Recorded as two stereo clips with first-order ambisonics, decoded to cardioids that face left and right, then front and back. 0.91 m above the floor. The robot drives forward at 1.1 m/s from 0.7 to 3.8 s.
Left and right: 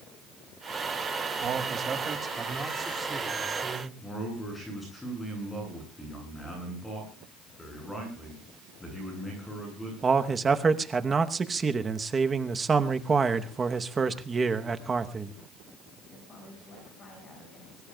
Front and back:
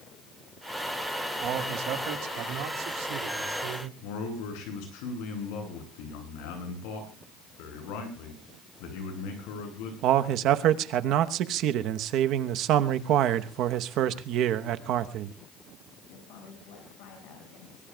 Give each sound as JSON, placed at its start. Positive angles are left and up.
{"t": 1.4, "sound": "a man speaking", "azimuth_deg": -140, "distance_m": 1.0}
{"t": 4.0, "sound": "a man speaking", "azimuth_deg": 10, "distance_m": 9.5}
{"t": 10.0, "sound": "a man speaking", "azimuth_deg": -160, "distance_m": 0.9}
{"t": 16.1, "sound": "a woman speaking", "azimuth_deg": 30, "distance_m": 6.5}